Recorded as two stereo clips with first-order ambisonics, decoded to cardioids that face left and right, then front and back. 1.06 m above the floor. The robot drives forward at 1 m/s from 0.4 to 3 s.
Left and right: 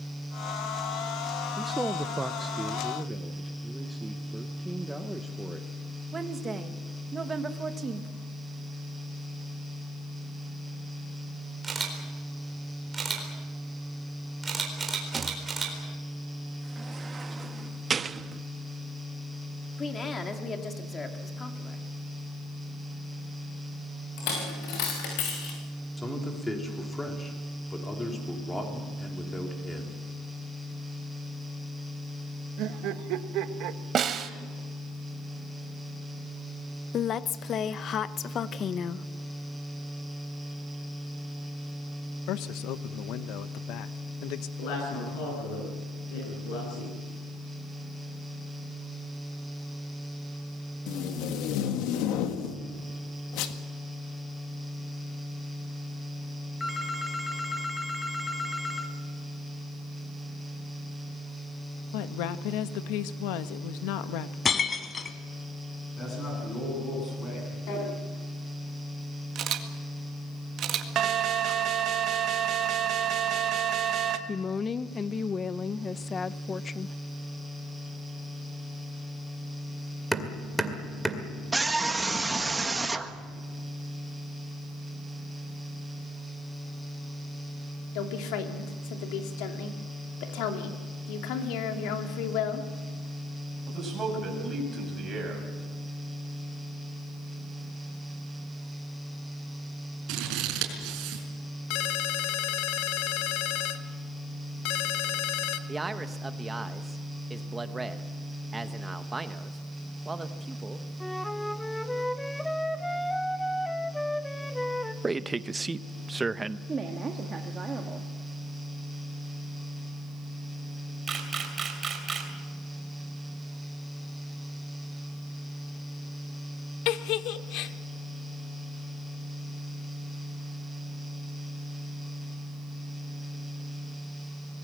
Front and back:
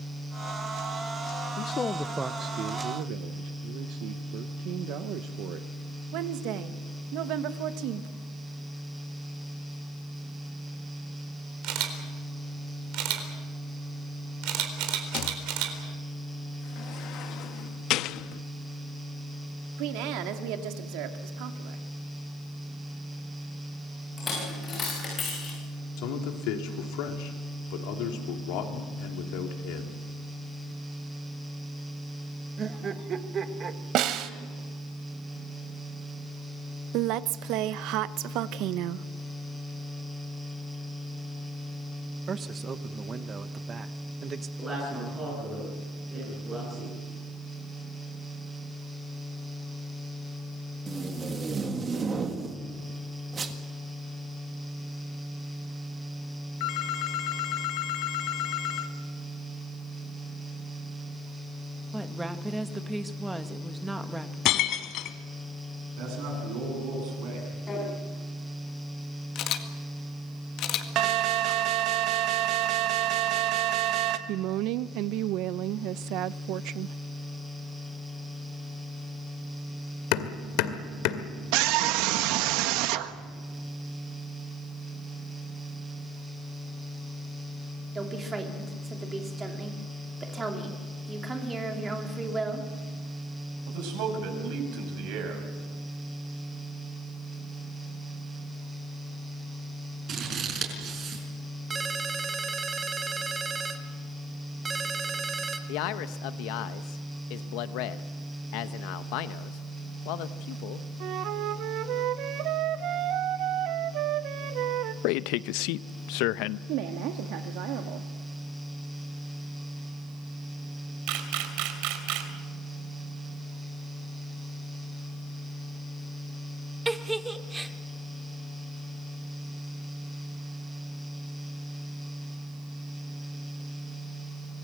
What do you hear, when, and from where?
1.6 s a man speaking: 10° right, 0.9 m; by 5.7 s 175° right, 1.1 m
6.1 s a woman speaking: 160° right, 1.5 m
11.6 s a camera shutter: 165° right, 4 m
15.1 s a rattle: 25° right, 0.5 m
19.8 s a woman speaking: 160° left, 2 m
24.2 s a dropped coin: 70° left, 8.5 m
26.0 s a man speaking: 10° left, 3.5 m
32.6 s laughter: 120° right, 1.5 m
34.0 s a snare drum: 145° right, 1.4 m
36.9 s a woman speaking: 150° left, 0.6 m
42.3 s a man speaking: 115° left, 0.9 m
44.6 s a woman speaking: 100° left, 10 m
50.9 s tape being pulled: 110° left, 1.7 m
56.6 s a phone ringing: 10° left, 1.8 m
61.9 s a woman speaking: 95° left, 1.2 m
64.5 s breaking glass: 25° left, 1.4 m
66.0 s a man speaking: 160° left, 10 m
67.7 s a drawer: 70° left, 6 m
69.3 s a camera shutter: 40° right, 1.9 m
71.0 s an alarm: 140° right, 1.3 m
74.3 s a woman speaking: 160° left, 0.5 m
80.1 s hammering: 5° right, 2 m
81.5 s a scream: 170° right, 1.4 m
88.0 s a woman speaking: 105° left, 3 m
93.7 s a man speaking: 160° right, 7 m
100.1 s scissors: 125° right, 5.5 m
101.7 s a ringtone: 105° left, 1.3 m
105.7 s a man speaking: 10° right, 0.9 m
111.0 s a flute: 175° left, 0.7 m
115.0 s a man speaking: 10° right, 0.6 m
116.7 s a woman speaking: 160° right, 1.7 m
121.1 s a camera shutter: 160° right, 3 m
126.8 s a giggle: 100° left, 1.0 m